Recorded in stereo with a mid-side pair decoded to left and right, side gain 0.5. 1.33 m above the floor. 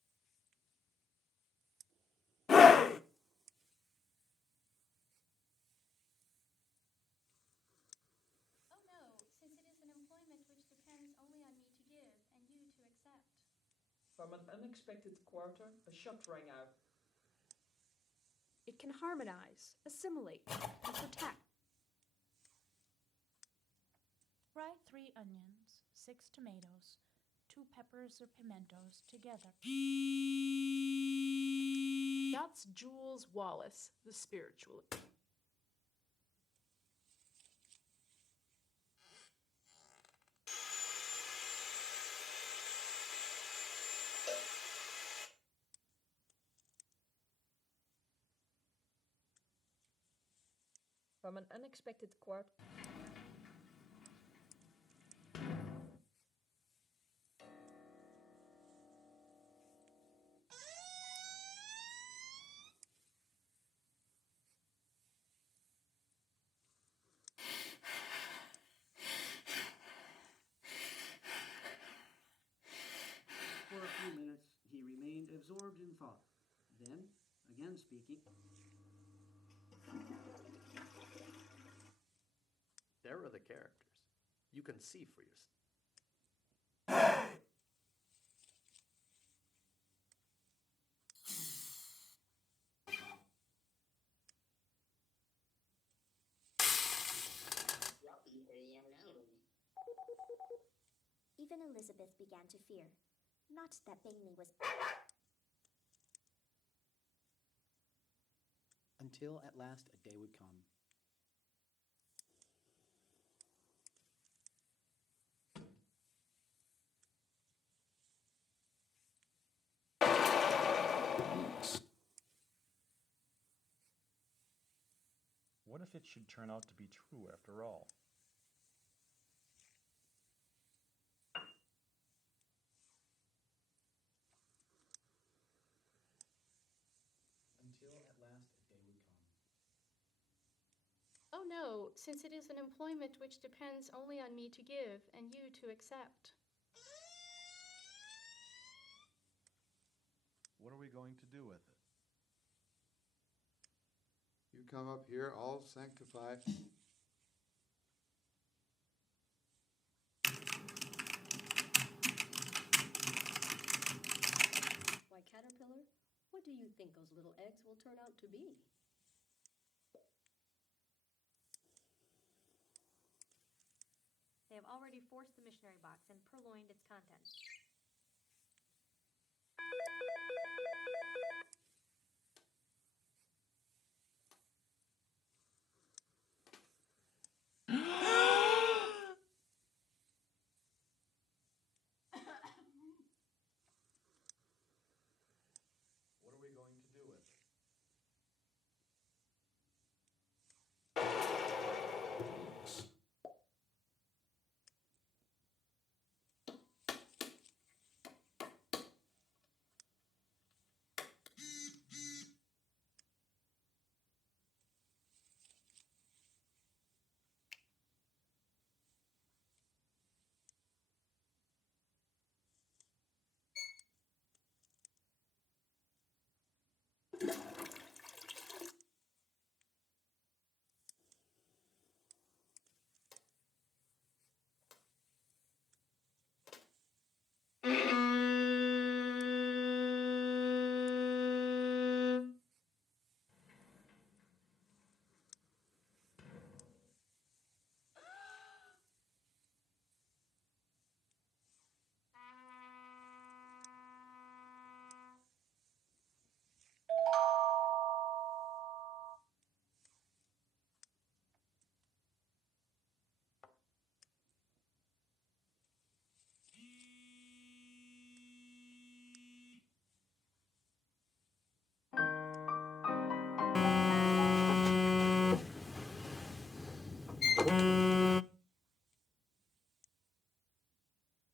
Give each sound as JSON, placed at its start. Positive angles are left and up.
{"t": 2.5, "sound": "a scream", "azimuth_deg": 50, "distance_m": 0.9}
{"t": 8.7, "sound": "a woman speaking", "azimuth_deg": 55, "distance_m": 3.5}
{"t": 14.2, "sound": "a woman speaking", "azimuth_deg": 60, "distance_m": 2.5}
{"t": 18.7, "sound": "a woman speaking", "azimuth_deg": 30, "distance_m": 0.8}
{"t": 20.5, "sound": "a zipper", "azimuth_deg": 60, "distance_m": 3.0}
{"t": 24.6, "sound": "a woman speaking", "azimuth_deg": -65, "distance_m": 0.7}
{"t": 29.6, "sound": "a phone buzzing", "azimuth_deg": 30, "distance_m": 0.6}
{"t": 32.3, "sound": "a woman speaking", "azimuth_deg": 30, "distance_m": 0.9}
{"t": 34.9, "sound": "a door slam", "azimuth_deg": 65, "distance_m": 2.5}
{"t": 39.0, "sound": "a squeak", "azimuth_deg": 60, "distance_m": 1.5}
{"t": 40.5, "sound": "sawing", "azimuth_deg": 65, "distance_m": 1.9}
{"t": 44.3, "sound": "a cowbell", "azimuth_deg": 20, "distance_m": 0.6}
{"t": 51.2, "sound": "a woman speaking", "azimuth_deg": 0, "distance_m": 0.6}
{"t": 52.6, "sound": "a sliding door", "azimuth_deg": 60, "distance_m": 1.2}
{"t": 57.4, "sound": "a piano", "azimuth_deg": 55, "distance_m": 2.5}
{"t": 60.5, "sound": "a squeak", "azimuth_deg": -60, "distance_m": 0.7}
{"t": 67.4, "sound": "breathing", "azimuth_deg": 70, "distance_m": 1.2}
{"t": 73.7, "sound": "a man speaking", "azimuth_deg": 45, "distance_m": 2.5}
{"t": 78.3, "sound": "a toilet flushing", "azimuth_deg": 45, "distance_m": 3.0}
{"t": 83.0, "sound": "a man speaking", "azimuth_deg": 45, "distance_m": 1.0}
{"t": 86.9, "sound": "a scream", "azimuth_deg": 15, "distance_m": 1.0}
{"t": 91.2, "sound": "laughter", "azimuth_deg": 20, "distance_m": 1.1}
{"t": 92.9, "sound": "a guitar", "azimuth_deg": 65, "distance_m": 1.9}
{"t": 96.6, "sound": "frying", "azimuth_deg": 50, "distance_m": 1.1}
{"t": 98.0, "sound": "laughter", "azimuth_deg": 65, "distance_m": 2.0}
{"t": 99.8, "sound": "a phone ringing", "azimuth_deg": 40, "distance_m": 2.5}
{"t": 101.4, "sound": "a woman speaking", "azimuth_deg": 60, "distance_m": 1.0}
{"t": 104.6, "sound": "a dog barking", "azimuth_deg": 55, "distance_m": 2.0}
{"t": 109.0, "sound": "a man speaking", "azimuth_deg": 45, "distance_m": 0.7}
{"t": 115.5, "sound": "a thud", "azimuth_deg": 70, "distance_m": 3.5}
{"t": 120.0, "sound": "a drill", "azimuth_deg": 55, "distance_m": 0.6}
{"t": 125.7, "sound": "a man speaking", "azimuth_deg": -20, "distance_m": 0.6}
{"t": 131.3, "sound": "a piano", "azimuth_deg": 50, "distance_m": 2.5}
{"t": 137.6, "sound": "a man speaking", "azimuth_deg": 65, "distance_m": 3.5}
{"t": 141.3, "sound": "a woman speaking", "azimuth_deg": 40, "distance_m": 1.1}
{"t": 146.7, "sound": "a squeak", "azimuth_deg": 55, "distance_m": 1.8}
{"t": 150.6, "sound": "a man speaking", "azimuth_deg": -40, "distance_m": 0.7}
{"t": 154.5, "sound": "a man speaking", "azimuth_deg": 50, "distance_m": 1.1}
{"t": 156.5, "sound": "a snare drum", "azimuth_deg": 45, "distance_m": 2.0}
{"t": 160.2, "sound": "typing on a keyboard", "azimuth_deg": 0, "distance_m": 0.5}
{"t": 165.1, "sound": "a woman speaking", "azimuth_deg": 65, "distance_m": 1.3}
{"t": 169.9, "sound": "a pop", "azimuth_deg": 35, "distance_m": 1.7}
{"t": 174.5, "sound": "a woman speaking", "azimuth_deg": 55, "distance_m": 1.1}
{"t": 177.2, "sound": "a ringtone", "azimuth_deg": 55, "distance_m": 3.0}
{"t": 179.6, "sound": "a phone ringing", "azimuth_deg": 25, "distance_m": 0.9}
{"t": 182.4, "sound": "a drawer", "azimuth_deg": 65, "distance_m": 1.8}
{"t": 187.7, "sound": "a gasp", "azimuth_deg": 65, "distance_m": 0.7}
{"t": 192.1, "sound": "a cough", "azimuth_deg": 50, "distance_m": 3.0}
{"t": 196.2, "sound": "a man speaking", "azimuth_deg": 60, "distance_m": 3.5}
{"t": 201.0, "sound": "a drill", "azimuth_deg": 65, "distance_m": 2.5}
{"t": 203.2, "sound": "a pop", "azimuth_deg": 35, "distance_m": 1.9}
{"t": 206.5, "sound": "hammering", "azimuth_deg": 70, "distance_m": 1.7}
{"t": 211.4, "sound": "a phone buzzing", "azimuth_deg": 60, "distance_m": 3.5}
{"t": 217.5, "sound": "a finger snap", "azimuth_deg": 30, "distance_m": 0.8}
{"t": 223.6, "sound": "a violin", "azimuth_deg": 55, "distance_m": 0.9}
{"t": 227.1, "sound": "a toilet flushing", "azimuth_deg": 25, "distance_m": 0.9}
{"t": 233.1, "sound": "a drawer", "azimuth_deg": 60, "distance_m": 3.0}
{"t": 237.6, "sound": "a violin", "azimuth_deg": 65, "distance_m": 0.9}
{"t": 243.3, "sound": "a sliding door", "azimuth_deg": 55, "distance_m": 1.7}
{"t": 247.9, "sound": "a gasp", "azimuth_deg": 60, "distance_m": 4.0}
{"t": 252.1, "sound": "a trumpet", "azimuth_deg": 70, "distance_m": 4.0}
{"t": 256.9, "sound": "a chime", "azimuth_deg": -55, "distance_m": 0.7}
{"t": 263.4, "sound": "a thud", "azimuth_deg": 55, "distance_m": 2.0}
{"t": 266.5, "sound": "a phone buzzing", "azimuth_deg": 70, "distance_m": 3.5}
{"t": 271.9, "sound": "a piano", "azimuth_deg": 55, "distance_m": 1.2}
{"t": 273.6, "sound": "a phone buzzing", "azimuth_deg": 20, "distance_m": 0.6}
{"t": 277.2, "sound": "a violin", "azimuth_deg": 45, "distance_m": 2.5}